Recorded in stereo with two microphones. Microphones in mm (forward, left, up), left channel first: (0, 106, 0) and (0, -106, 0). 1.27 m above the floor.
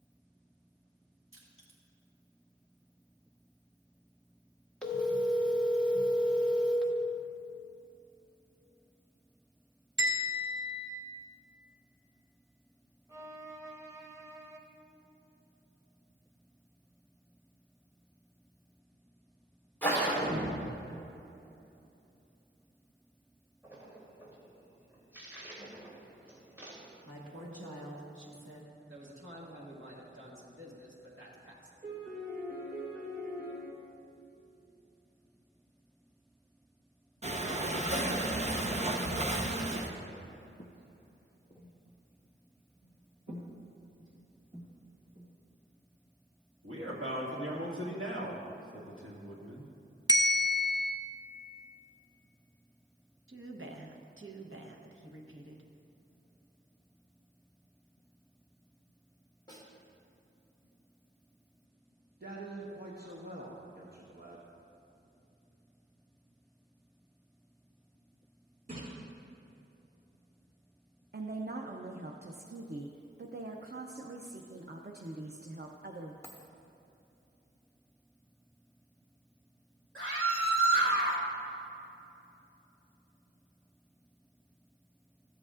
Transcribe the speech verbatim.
We are bound for the Emerald City now, said the Tin Woodman. Too bad, too bad, he repeated. Dad isn't quite so well, Gumshoe's lad. And they not only help Tuskegee, but they are constantly seeking opportunities to help other.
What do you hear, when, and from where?
1.3 s crushing: 75° right (ahead or behind), 1.7 m
4.8 s a phone ringing: 5° left (ahead or behind), 1.2 m
10.0 s a bell: 55° right (ahead or behind), 1.2 m
13.1 s a violin: 15° right (ahead or behind), 0.8 m
19.8 s a whoosh: 10° left (ahead or behind), 2 m
23.6 s a splash: 10° right (ahead or behind), 3 m
27.1 s a woman speaking: 80° right, 1.5 m
28.9 s a man speaking: 70° right (ahead or behind), 1.7 m
31.8 s a piano: 40° right (ahead or behind), 3 m
37.2 s breathing: 30° right (ahead or behind), 0.8 m
40.6 s footsteps: 35° left (ahead or behind), 1.5 m; by 45.2 s 40° right (ahead or behind), 4 m
46.6 s a man speaking: 80° right, 1.9 m
50.1 s a bell: 15° right (ahead or behind), 0.6 m
53.3 s a woman speaking: 75° right (ahead or behind), 0.9 m
59.5 s a snare drum: 20° left (ahead or behind), 2.5 m
62.2 s a man speaking: 45° right (ahead or behind), 0.8 m
68.7 s a splash: 40° right (ahead or behind), 2.5 m
71.1 s a woman speaking: 50° right (ahead or behind), 0.5 m
76.2 s a dropped coin: 15° left (ahead or behind), 0.9 m
80.0 s a scream: 75° right (ahead or behind), 2.0 m